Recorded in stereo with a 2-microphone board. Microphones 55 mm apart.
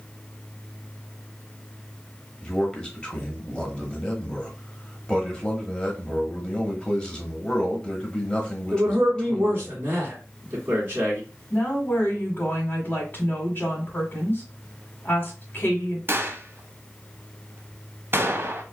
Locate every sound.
2.4 s a man speaking: 15° left (ahead or behind), 1.0 m
8.7 s a man speaking: 35° right (ahead or behind), 2 m
11.5 s a woman speaking: 35° left (ahead or behind), 1.2 m
16.1 s a gunshot: 45° right (ahead or behind), 0.7 m